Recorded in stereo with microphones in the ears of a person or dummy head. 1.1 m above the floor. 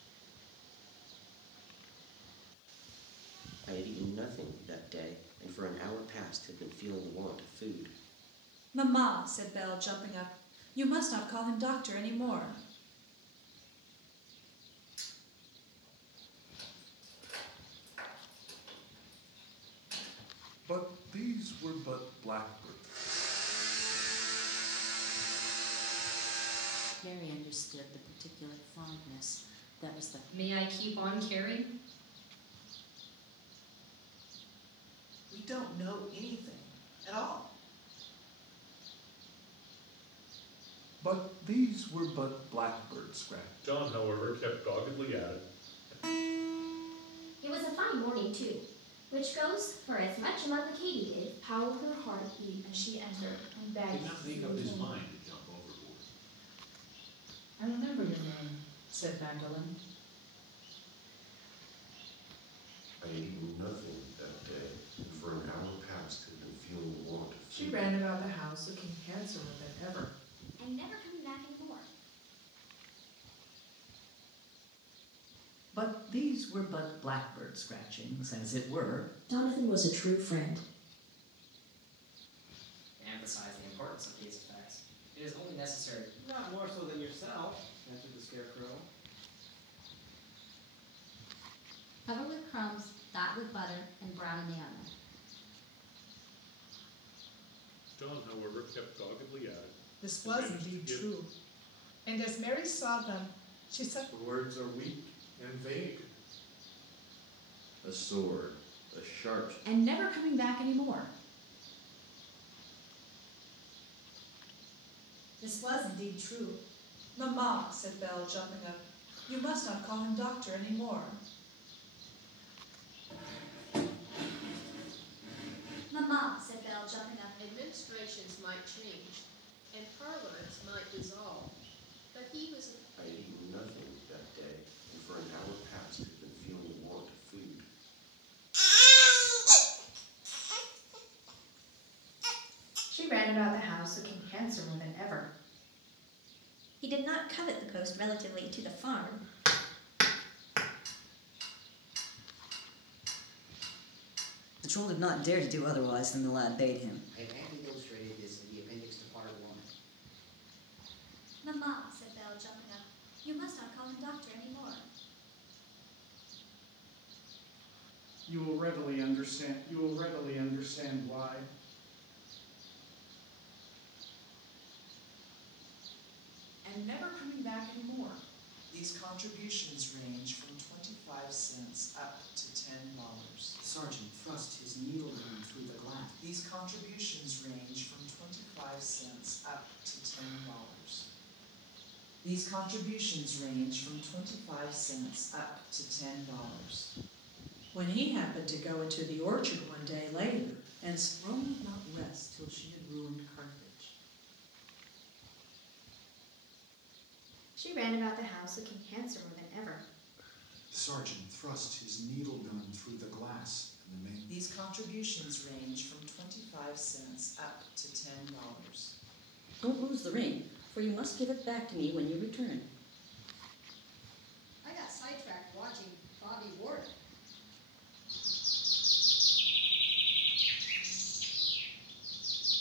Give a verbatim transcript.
I had eaten nothing that day, and for an hour past had been feeling the want of food. Mamma, said Belle, jumping up, you must not call him doctor any more. But these were but blackbirds. Carrie understood the particular fondness that was the... May I keep on, Carrie? We don't know anything at all. But these were but blackbirds, Scrap. John, however, kept doggedly at it. It was a fine morning, too, which goes for as much among the katydids. How her heart beat as she entered and begged. He did not make up his mind to jump overboard. I remember your name, said Magdalene. I had eaten nothing that day, and for an hour past had been feeling the want of food. She ran about the house looking handsomer than ever. And never coming back anymore. But these were but blackbird scratchings, as it were. Jonathan was a true friend. To emphasize the importance of these effects, it is only necessary. Not more so than yourself, answered the Scarecrow. Cover with crumbs, dot with butter, and brown in the oven. John, however, kept doggedly at it. This was indeed true. And as Mary saw them, she said, the words are weak and vague. A sword, a sharp. And never coming back anymore. This was indeed true. Mamma, said Belle, jumping up, you must not call him doctor any more. Mamma, said Belle, jumping up, administrations might change, and parliaments might dissolve, but he was... I had eaten nothing that day, and for an hour past had been feeling the want of food. She ran about the house looking handsomer than ever. He did not covet the post relatively to the farm. The troll did not dare to do otherwise than the lad bade him. I have amply illustrated this in the appendix to Part One. Mamma, said Belle, jumping up, you must not call him doctor any more. You will readily understand. You will readily understand why. And never coming back anymore. These contributions range from twenty-five cents up to ten dollars. The sergeant thrust his needle gun through the glass. These contributions range from twenty-five cents up to ten dollars. These contributions range from twenty-five cents up to ten dollars. When he happened to go into the orchard one day later, and Rome would not rest till she had ruined Carthage. She ran about the house looking handsomer than ever. The sergeant thrust his needle gun through the glass in the main. These contributions range from twenty-five cents up to ten dollars. Don't lose the ring, for you must give it back to me when you return. I got sidetracked watching Bobby Ward.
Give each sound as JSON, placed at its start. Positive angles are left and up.
{"t": 3.7, "sound": "a man speaking", "side_deg": -55, "distance_m": 0.9}
{"t": 8.7, "sound": "a woman speaking", "side_deg": -30, "distance_m": 0.8}
{"t": 15.0, "sound": "a squeak", "side_deg": -40, "distance_m": 1.8}
{"t": 20.6, "sound": "a man speaking", "side_deg": -40, "distance_m": 0.8}
{"t": 22.8, "sound": "a blender", "side_deg": -55, "distance_m": 1.1}
{"t": 27.0, "sound": "a woman speaking", "side_deg": 25, "distance_m": 0.6}
{"t": 30.3, "sound": "a woman speaking", "side_deg": -75, "distance_m": 2.0}
{"t": 35.3, "sound": "a man speaking", "side_deg": 0, "distance_m": 2.0}
{"t": 41.0, "sound": "a man speaking", "side_deg": -30, "distance_m": 0.8}
{"t": 43.6, "sound": "a man speaking", "side_deg": -80, "distance_m": 3.0}
{"t": 46.0, "sound": "a guitar", "side_deg": -15, "distance_m": 0.8}
{"t": 47.4, "sound": "a woman speaking", "side_deg": -65, "distance_m": 2.5}
{"t": 51.4, "sound": "a woman speaking", "side_deg": -65, "distance_m": 2.5}
{"t": 53.9, "sound": "a man speaking", "side_deg": -30, "distance_m": 2.5}
{"t": 57.6, "sound": "a woman speaking", "side_deg": -50, "distance_m": 3.0}
{"t": 63.0, "sound": "a man speaking", "side_deg": -80, "distance_m": 3.0}
{"t": 67.5, "sound": "a woman speaking", "side_deg": -70, "distance_m": 2.5}
{"t": 70.6, "sound": "a woman speaking", "side_deg": -60, "distance_m": 2.5}
{"t": 75.7, "sound": "a man speaking", "side_deg": 10, "distance_m": 1.5}
{"t": 79.3, "sound": "a woman speaking", "side_deg": -30, "distance_m": 1.4}
{"t": 83.0, "sound": "a man speaking", "side_deg": -65, "distance_m": 1.9}
{"t": 86.2, "sound": "a man speaking", "side_deg": -50, "distance_m": 1.5}
{"t": 92.1, "sound": "a woman speaking", "side_deg": 20, "distance_m": 1.1}
{"t": 98.0, "sound": "a man speaking", "side_deg": 50, "distance_m": 0.6}
{"t": 100.0, "sound": "a woman speaking", "side_deg": 30, "distance_m": 0.8}
{"t": 104.1, "sound": "a man speaking", "side_deg": -60, "distance_m": 1.5}
{"t": 107.8, "sound": "a man speaking", "side_deg": -65, "distance_m": 0.7}
{"t": 109.7, "sound": "a woman speaking", "side_deg": -50, "distance_m": 0.6}
{"t": 115.4, "sound": "a woman speaking", "side_deg": -20, "distance_m": 1.7}
{"t": 117.2, "sound": "a woman speaking", "side_deg": -15, "distance_m": 2.5}
{"t": 123.1, "sound": "cutlery clinking", "side_deg": -5, "distance_m": 1.9}
{"t": 125.9, "sound": "a woman speaking", "side_deg": -65, "distance_m": 2.5}
{"t": 127.4, "sound": "a woman speaking", "side_deg": -20, "distance_m": 1.1}
{"t": 133.0, "sound": "a man speaking", "side_deg": -75, "distance_m": 1.8}
{"t": 138.5, "sound": "a baby crying", "side_deg": -20, "distance_m": 0.5}
{"t": 142.9, "sound": "a woman speaking", "side_deg": -10, "distance_m": 3.0}
{"t": 146.8, "sound": "a woman speaking", "side_deg": -45, "distance_m": 1.2}
{"t": 149.4, "sound": "hammering", "side_deg": -40, "distance_m": 0.7}
{"t": 150.8, "sound": "ticking", "side_deg": -40, "distance_m": 1.5}
{"t": 154.6, "sound": "a man speaking", "side_deg": 65, "distance_m": 0.6}
{"t": 157.1, "sound": "a man speaking", "side_deg": -60, "distance_m": 3.0}
{"t": 161.4, "sound": "a woman speaking", "side_deg": -70, "distance_m": 2.0}
{"t": 168.3, "sound": "a man speaking", "side_deg": -50, "distance_m": 1.2}
{"t": 169.6, "sound": "a man speaking", "side_deg": -35, "distance_m": 2.5}
{"t": 176.6, "sound": "a woman speaking", "side_deg": -70, "distance_m": 1.9}
{"t": 178.7, "sound": "a woman speaking", "side_deg": -40, "distance_m": 1.4}
{"t": 183.6, "sound": "a man speaking", "side_deg": -75, "distance_m": 1.8}
{"t": 186.2, "sound": "a woman speaking", "side_deg": -50, "distance_m": 2.5}
{"t": 192.2, "sound": "a woman speaking", "side_deg": -25, "distance_m": 1.0}
{"t": 197.7, "sound": "a woman speaking", "side_deg": -30, "distance_m": 1.3}
{"t": 201.2, "sound": "a woman speaking", "side_deg": -60, "distance_m": 1.3}
{"t": 207.6, "sound": "a woman speaking", "side_deg": -60, "distance_m": 1.4}
{"t": 210.7, "sound": "a man speaking", "side_deg": -65, "distance_m": 2.0}
{"t": 214.3, "sound": "a woman speaking", "side_deg": 40, "distance_m": 0.8}
{"t": 219.6, "sound": "a woman speaking", "side_deg": -30, "distance_m": 0.9}
{"t": 224.6, "sound": "a woman speaking", "side_deg": -55, "distance_m": 1.6}
{"t": 228.1, "sound": "a bird", "side_deg": 15, "distance_m": 1.2}